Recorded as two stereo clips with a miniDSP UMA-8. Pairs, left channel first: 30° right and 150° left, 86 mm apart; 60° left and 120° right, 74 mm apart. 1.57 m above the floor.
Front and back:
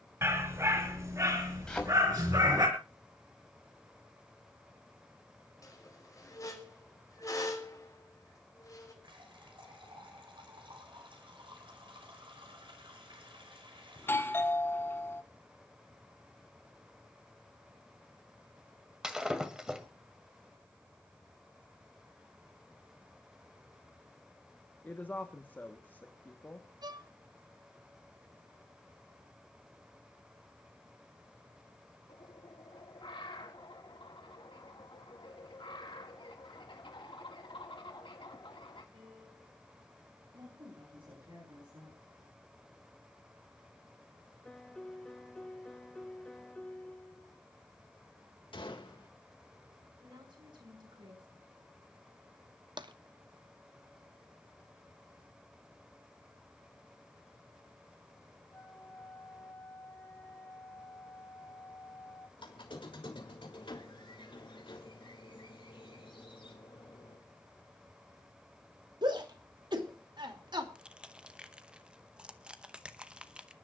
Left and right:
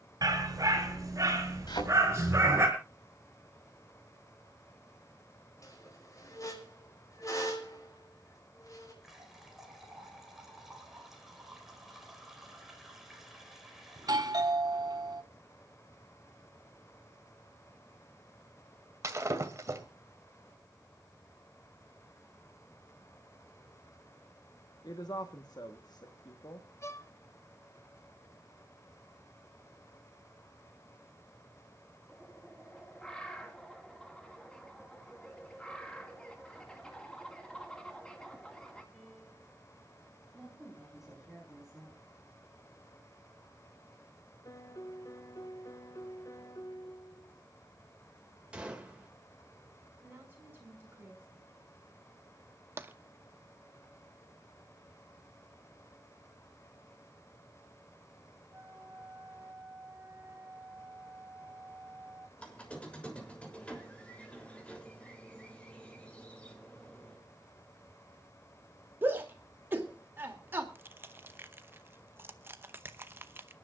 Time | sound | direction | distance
0.2 | a dog barking | 155° right | 4.5 m
1.7 | a thud | 50° left | 4.5 m
5.6 | a squeak | 20° left | 5 m
9.0 | a running tap | 155° left | 4 m
14.0 | a doorbell | 95° right | 1.0 m
19.0 | breaking glass | 135° right | 1.7 m
24.8 | a woman speaking | 40° left | 1.3 m
26.8 | a violin | 110° left | 0.8 m
32.1 | a bird | 20° right | 2 m
38.9 | a piano | 155° left | 6.5 m
40.3 | a woman speaking | 155° left | 8 m
44.5 | a piano | 45° left | 0.8 m
48.5 | a gunshot | 45° right | 2.5 m
50.0 | a woman speaking | 175° left | 5.5 m
52.8 | tapping | straight behind | 0.9 m
58.5 | a flute | 85° right | 2 m
62.4 | a squeak | 15° right | 3 m
69.0 | a shout | straight behind | 2.5 m
70.8 | crushing | 140° right | 0.8 m